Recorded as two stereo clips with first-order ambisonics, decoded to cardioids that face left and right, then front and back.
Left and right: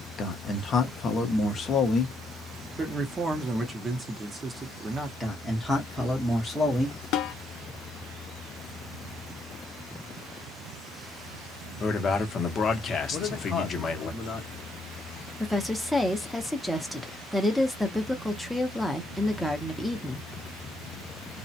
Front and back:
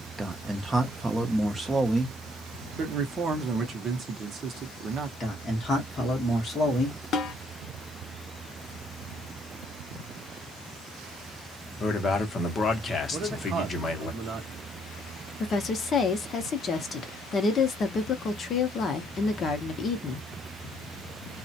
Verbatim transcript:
done, and Hunt followed more slowly. Certain reforms on which Vincent insisted were not done, and Hunt followed more slowly. Heard about it from the broadcast and figured you might learn. Professor Sayce has suggested that it is the biblical tree of life in the Garden of Eden.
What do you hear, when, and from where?
0.2 s a man speaking: 105° left, 0.8 m
2.8 s a man speaking: 150° right, 0.7 m
5.2 s a man speaking: straight ahead, 1.1 m
7.1 s a snare drum: 55° left, 0.6 m
11.8 s a man speaking: 50° left, 0.7 m
13.1 s a man speaking: 135° left, 0.9 m
15.4 s a woman speaking: 5° left, 0.6 m